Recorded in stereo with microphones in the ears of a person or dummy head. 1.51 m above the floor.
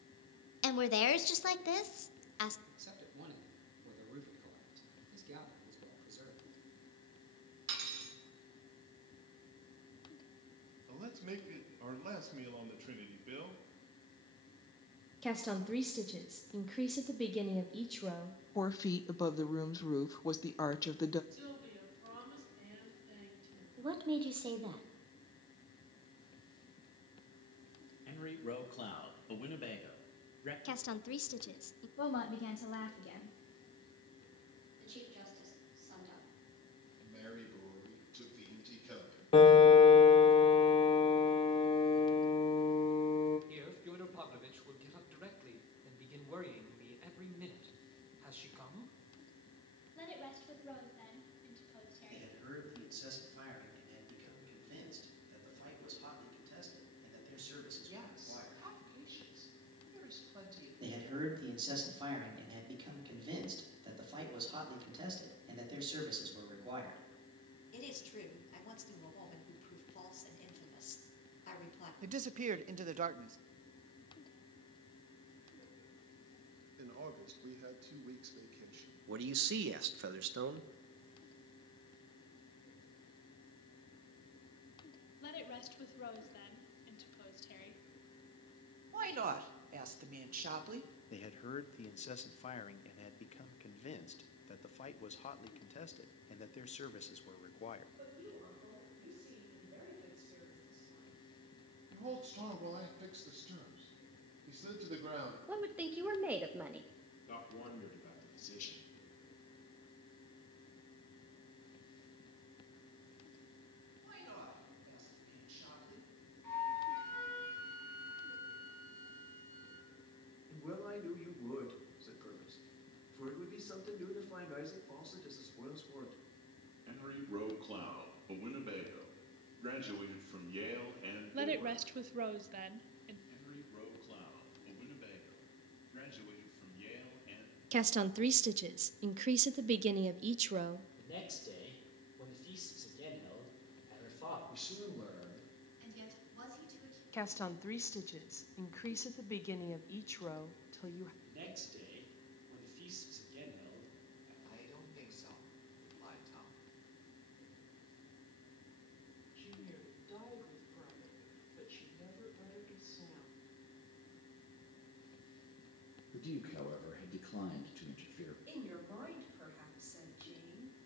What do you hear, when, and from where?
0.6 s a woman speaking: 75° left (ahead or behind), 0.7 m
2.7 s a man speaking: 70° right (ahead or behind), 2.5 m
7.7 s cutlery clinking: 70° right (ahead or behind), 3 m
10.9 s a man speaking: 45° right (ahead or behind), 1.9 m
15.2 s a woman speaking: centre (ahead or behind), 1.0 m
18.6 s a woman speaking: 20° left (ahead or behind), 0.6 m
21.3 s a woman speaking: 55° right (ahead or behind), 7 m
23.8 s a woman speaking: 20° right (ahead or behind), 1.4 m
28.1 s a man speaking: 45° left (ahead or behind), 2 m
30.6 s a woman speaking: 70° left (ahead or behind), 0.7 m
32.0 s a woman speaking: 55° left (ahead or behind), 1.1 m
34.8 s a woman speaking: 50° right (ahead or behind), 9 m
37.0 s a man speaking: 20° right (ahead or behind), 7 m
39.3 s a piano: 30° left (ahead or behind), 1.1 m
43.5 s a man speaking: 5° right (ahead or behind), 2.5 m
50.0 s a woman speaking: 10° left (ahead or behind), 3.5 m
52.1 s a man speaking: 75° right (ahead or behind), 7.5 m
57.9 s a woman speaking: 20° right (ahead or behind), 3.5 m
60.8 s a man speaking: 30° right (ahead or behind), 4.5 m
67.7 s a woman speaking: 45° left (ahead or behind), 3.5 m
72.0 s a man speaking: 40° right (ahead or behind), 0.5 m
76.8 s a man speaking: 55° right (ahead or behind), 1.5 m
79.1 s a man speaking: 60° right (ahead or behind), 0.9 m
85.2 s a woman speaking: 55° left (ahead or behind), 1.9 m
88.9 s a woman speaking: 45° right (ahead or behind), 1.1 m
91.1 s a man speaking: 40° left (ahead or behind), 0.9 m
98.0 s a woman speaking: 55° right (ahead or behind), 6 m
101.9 s a man speaking: 40° right (ahead or behind), 2.5 m
105.5 s a woman speaking: 5° right (ahead or behind), 0.7 m
107.3 s a man speaking: 50° left (ahead or behind), 5.5 m
114.0 s a woman speaking: 85° right, 6.5 m
116.4 s a flute: 15° left (ahead or behind), 3 m
120.5 s a man speaking: 5° left (ahead or behind), 6 m
126.9 s a man speaking: 30° right (ahead or behind), 3.5 m
131.3 s a woman speaking: 50° right (ahead or behind), 0.7 m
133.3 s a man speaking: 30° left (ahead or behind), 4 m
137.7 s a woman speaking: 40° right (ahead or behind), 0.6 m
141.0 s a man speaking: 25° left (ahead or behind), 6.5 m
144.5 s a man speaking: centre (ahead or behind), 6.5 m
145.8 s a woman speaking: 75° right (ahead or behind), 5.5 m
147.1 s a woman speaking: 15° left (ahead or behind), 0.7 m
151.2 s a man speaking: 55° right (ahead or behind), 3.5 m
154.4 s a man speaking: 20° left (ahead or behind), 6 m
159.3 s a woman speaking: 10° left (ahead or behind), 5 m
166.1 s a man speaking: 60° left (ahead or behind), 1.7 m
168.5 s a woman speaking: 15° right (ahead or behind), 7 m